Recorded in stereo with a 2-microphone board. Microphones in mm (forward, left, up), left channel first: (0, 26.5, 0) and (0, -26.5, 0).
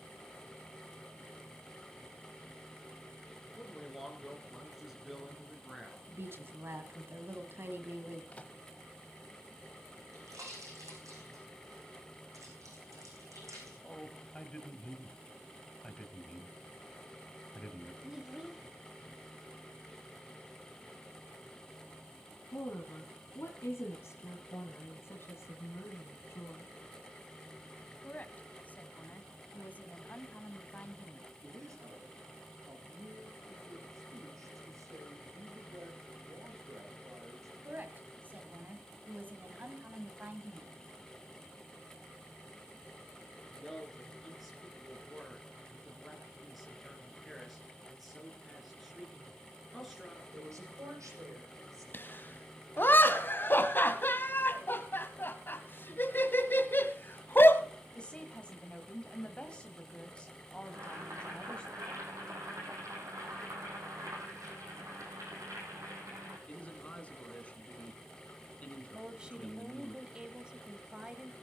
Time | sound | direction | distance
3.6 | a man speaking | 10° right (ahead or behind) | 3 m
6.1 | a woman speaking | 45° right (ahead or behind) | 1.6 m
8.3 | a microwave | 25° left (ahead or behind) | 0.9 m
10.1 | a pop | 85° right | 6 m
13.8 | a man speaking | 20° left (ahead or behind) | 1.6 m
18.0 | a child speaking | 15° right (ahead or behind) | 0.6 m
22.5 | a woman speaking | 55° left (ahead or behind) | 1.8 m
28.0 | a woman speaking | 35° left (ahead or behind) | 1.2 m
31.4 | a man speaking | 75° right (ahead or behind) | 9 m
37.6 | a woman speaking | 35° right (ahead or behind) | 1.9 m
43.5 | a man speaking | centre (ahead or behind) | 3 m
50.3 | a woman speaking | 80° right | 9 m
51.9 | laughter | 40° left (ahead or behind) | 1.4 m
58.0 | a woman speaking | 20° left (ahead or behind) | 1.3 m
60.6 | boiling | 75° right (ahead or behind) | 4 m
66.5 | a man speaking | 25° left (ahead or behind) | 2.5 m
69.0 | a woman speaking | 15° right (ahead or behind) | 1.0 m